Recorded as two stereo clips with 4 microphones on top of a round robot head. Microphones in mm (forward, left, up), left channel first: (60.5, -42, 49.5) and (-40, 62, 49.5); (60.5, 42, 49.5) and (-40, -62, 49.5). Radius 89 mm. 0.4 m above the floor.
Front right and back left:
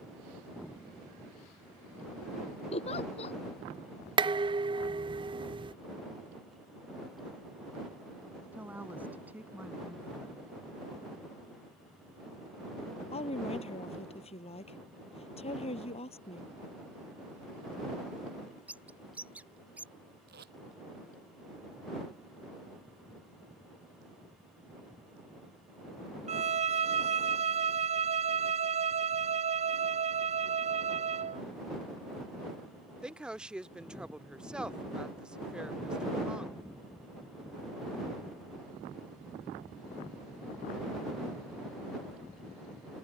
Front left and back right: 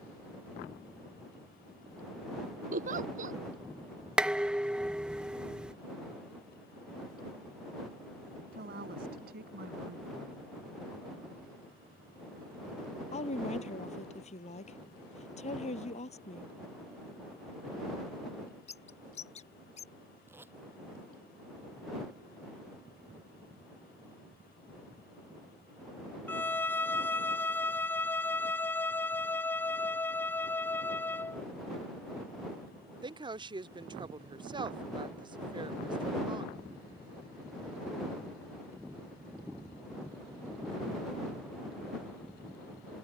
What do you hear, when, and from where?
2.7 s a giggle: 100° right
4.2 s dishes clattering: 145° left
8.5 s a woman speaking: 145° right
13.1 s a woman speaking: straight ahead
18.7 s a bird: 55° left
20.3 s tape being pulled: 150° left
26.3 s a violin: 120° left
33.0 s a woman speaking: 145° right